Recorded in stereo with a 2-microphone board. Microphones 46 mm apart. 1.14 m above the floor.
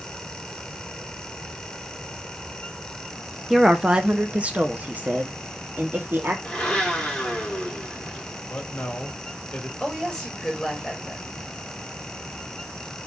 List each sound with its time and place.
3.5 s a woman speaking: 10° right (ahead or behind), 0.7 m; by 6.3 s 45° right (ahead or behind), 1.9 m
6.5 s a blender: 20° left (ahead or behind), 2.5 m
8.5 s a man speaking: 30° left (ahead or behind), 2 m
9.8 s a woman speaking: 15° left (ahead or behind), 4 m